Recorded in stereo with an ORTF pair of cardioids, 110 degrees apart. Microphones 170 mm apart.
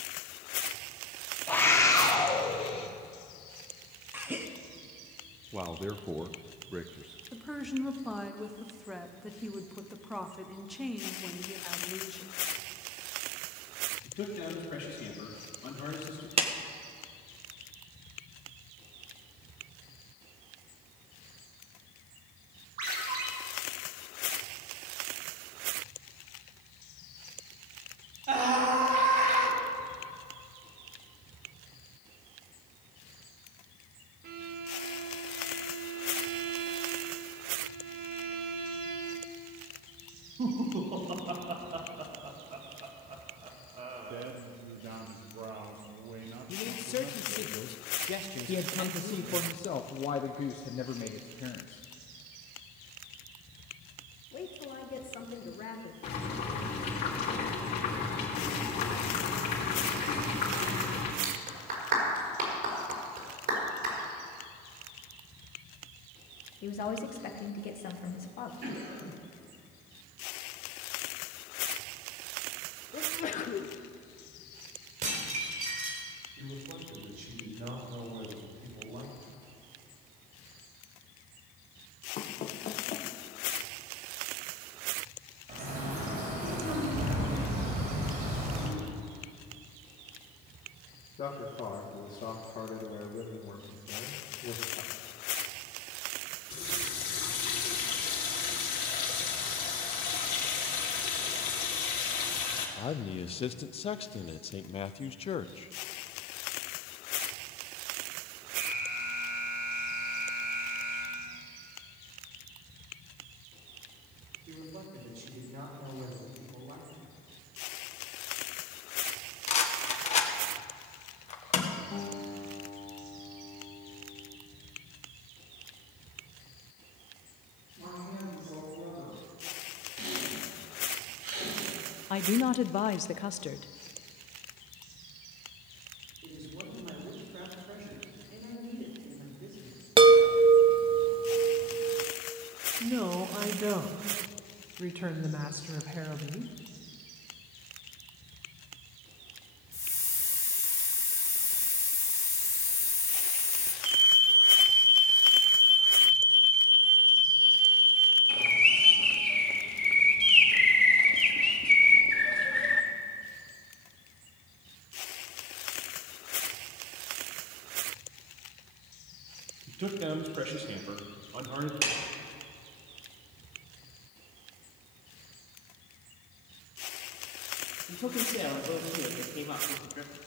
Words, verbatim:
While therefore, Rixus. The Persian replied with the threat that he would put the prophet in chains when he had leisure. He took down his precious hamper, unharnessed his horse. He made certain signals, gestures. He had come to see for himself why the goose had never made its appearance. Wait till I get something to wrap it. He was always expecting to get some from his father. She reflected that she did not know whether people liked her. Doctor Farr, who was soft-hearted the way a living work was done, was tough. I'm the assistant sexton at Saint Matthew's Church. She reflected that she did not know whether people liked her. I do not advise the custard. It is one of my witchcraft treasures, and I need it for my business. No, I don't, returned the master of heraldry. Took down his precious hamper, unharnessed. He took his sail and rode here and came up with the drift.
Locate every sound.
1.5 s a scream: 10° left, 2 m; by 2.9 s 35° left, 3 m
4.1 s a gasp: 10° right, 1.4 m
5.5 s a man speaking: 5° right, 0.5 m
7.3 s a woman speaking: straight ahead, 1.1 m
14.0 s a man speaking: 55° left, 3 m
16.4 s a clap: 35° right, 1.2 m
22.8 s a ringtone: 65° right, 2.5 m
28.3 s a scream: 55° right, 4 m
34.2 s a violin: 65° right, 1.1 m
40.4 s laughter: 45° right, 2.0 m
44.1 s a man speaking: 65° right, 1.2 m
46.5 s a man speaking: 70° left, 1.0 m
48.5 s a man speaking: 45° left, 0.8 m
54.3 s a woman speaking: 55° left, 1.8 m
56.0 s boiling: 70° left, 3 m
61.2 s a clap: 65° right, 4.5 m
66.6 s a woman speaking: 65° left, 1.6 m
68.6 s a cough: 70° right, 6 m
72.9 s a sneeze: 50° left, 1.2 m
75.0 s dishes clattering: 55° right, 3.5 m
76.4 s a man speaking: 65° right, 4.5 m
82.2 s knocking: 55° left, 1.1 m
85.5 s a bird: 60° right, 4.5 m
91.2 s a man speaking: 50° left, 2.5 m
96.5 s a running tap: 65° left, 3 m
102.8 s a man speaking: 35° left, 0.7 m
108.5 s an alarm: 65° right, 5.5 m
114.5 s a man speaking: 60° right, 4 m
119.5 s a rattle: 40° left, 1.5 m
121.9 s a guitar: 35° left, 2 m
127.8 s a woman speaking: 65° right, 5.5 m
130.0 s a squeak: 65° right, 4.5 m
132.1 s a woman speaking: 45° left, 0.5 m
136.2 s a woman speaking: 60° right, 4 m
140.0 s a chime: 30° right, 0.7 m
142.8 s a woman speaking: 10° right, 1.3 m
149.7 s a hiss: 15° left, 1.6 m
153.8 s a fire alarm: 60° right, 4.5 m
158.3 s a bird: 5° left, 2 m
169.7 s a man speaking: 35° right, 1.8 m
171.8 s a clap: 60° right, 4 m
177.9 s a man speaking: 45° left, 2.5 m